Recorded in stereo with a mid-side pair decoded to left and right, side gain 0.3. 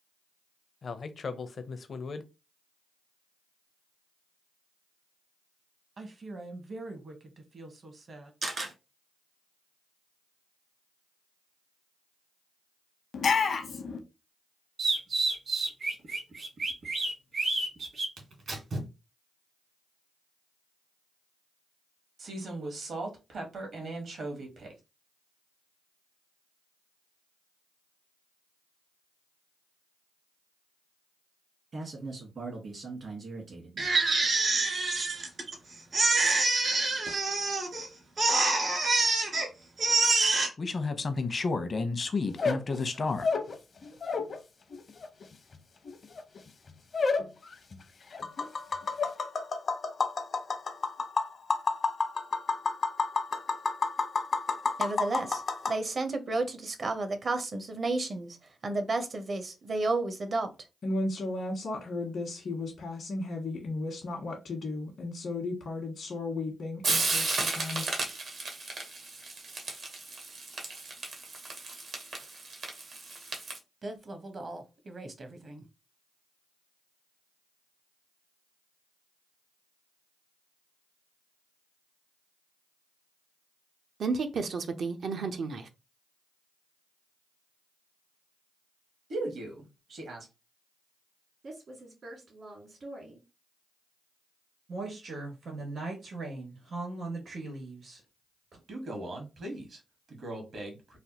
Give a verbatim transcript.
"I like trouble," said Miss Winwood. I fear I am very wicked to feel so sad. Ass! Season with salt, pepper, and anchovy paste. Passiveness of Bartleby sometimes irritated me. We shall have something short and sweet after the star. Nevertheless, they sent abroad to discover the customs of nations, and the best of this they always adopt. And when Sir Launcelot heard this, he was passing heavy, and wist not what to do, and so departed sore weeping, and kissed his hands. Fifth level doll erased everything. Then take pistols with thee and a hunting knife. Do you? She asked. This was his first long story. Moisture from the night's rain hung on the tree leaves. Do go on, please, the girl begged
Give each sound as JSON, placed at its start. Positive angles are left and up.
{"t": 0.8, "sound": "a man speaking", "azimuth_deg": 60, "distance_m": 0.5}
{"t": 6.0, "sound": "a woman speaking", "azimuth_deg": -55, "distance_m": 1.0}
{"t": 8.4, "sound": "a camera shutter", "azimuth_deg": -55, "distance_m": 1.4}
{"t": 13.1, "sound": "a shout", "azimuth_deg": 70, "distance_m": 0.8}
{"t": 14.8, "sound": "a bird", "azimuth_deg": -60, "distance_m": 1.5}
{"t": 18.2, "sound": "tearing paper", "azimuth_deg": -65, "distance_m": 1.7}
{"t": 22.2, "sound": "a woman speaking", "azimuth_deg": -70, "distance_m": 1.4}
{"t": 31.7, "sound": "a man speaking", "azimuth_deg": -55, "distance_m": 1.4}
{"t": 33.8, "sound": "a baby crying", "azimuth_deg": -55, "distance_m": 1.5}
{"t": 40.6, "sound": "a man speaking", "azimuth_deg": 50, "distance_m": 0.6}
{"t": 42.3, "sound": "a squeak", "azimuth_deg": 55, "distance_m": 0.6}
{"t": 48.2, "sound": "tapping", "azimuth_deg": 55, "distance_m": 0.7}
{"t": 54.8, "sound": "a woman speaking", "azimuth_deg": -50, "distance_m": 0.7}
{"t": 60.8, "sound": "a woman speaking", "azimuth_deg": 65, "distance_m": 0.9}
{"t": 66.8, "sound": "frying", "azimuth_deg": -70, "distance_m": 1.0}
{"t": 73.8, "sound": "a woman speaking", "azimuth_deg": -50, "distance_m": 0.9}
{"t": 84.0, "sound": "a woman speaking", "azimuth_deg": -65, "distance_m": 0.6}
{"t": 89.1, "sound": "a man speaking", "azimuth_deg": -70, "distance_m": 1.4}
{"t": 91.4, "sound": "a woman speaking", "azimuth_deg": -60, "distance_m": 1.6}
{"t": 94.7, "sound": "a woman speaking", "azimuth_deg": -60, "distance_m": 1.7}
{"t": 98.7, "sound": "a man speaking", "azimuth_deg": -70, "distance_m": 1.5}